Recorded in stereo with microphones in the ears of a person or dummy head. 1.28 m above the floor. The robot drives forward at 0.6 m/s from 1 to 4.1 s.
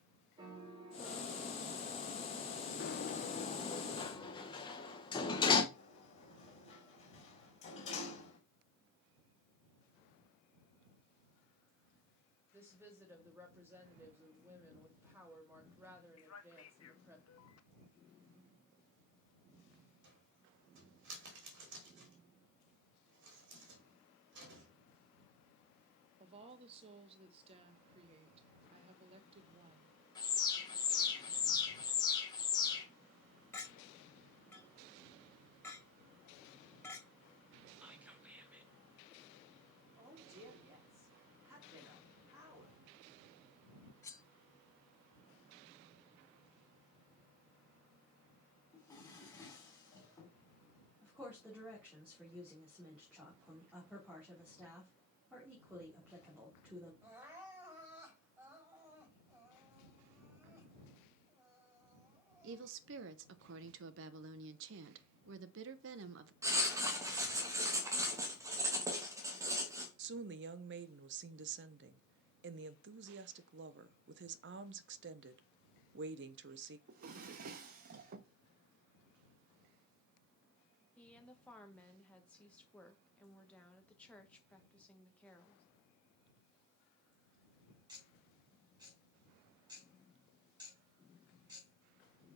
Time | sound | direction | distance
0.4 | a piano | 25° right (ahead or behind) | 2.5 m
2.8 | a sliding door | 50° left (ahead or behind) | 0.7 m
5.7 | a sliding door | 35° left (ahead or behind) | 4 m
12.5 | a woman speaking | 10° right (ahead or behind) | 3 m
16.2 | a man speaking | 85° left | 1.3 m
20.0 | a cupboard door | 65° right (ahead or behind) | 3.5 m
26.2 | a woman speaking | 35° right (ahead or behind) | 1.3 m
30.1 | an alarm | 20° left (ahead or behind) | 2.0 m
33.5 | a clink | 15° left (ahead or behind) | 4 m
37.8 | whispering | 5° right (ahead or behind) | 1.0 m
40.0 | a man speaking | 10° right (ahead or behind) | 4 m
44.0 | cutlery clinking | 15° left (ahead or behind) | 0.7 m
48.7 | a drawer | 20° left (ahead or behind) | 4 m
51.0 | a woman speaking | 5° right (ahead or behind) | 3 m
57.0 | crying | 10° right (ahead or behind) | 5 m
62.4 | a woman speaking | 70° right (ahead or behind) | 0.9 m
66.4 | writing | 15° right (ahead or behind) | 1.7 m
70.0 | a woman speaking | 55° right (ahead or behind) | 0.9 m
76.9 | a drawer | 45° right (ahead or behind) | 0.8 m
81.0 | a woman speaking | 5° left (ahead or behind) | 1.6 m
87.9 | ticking | 20° right (ahead or behind) | 4.5 m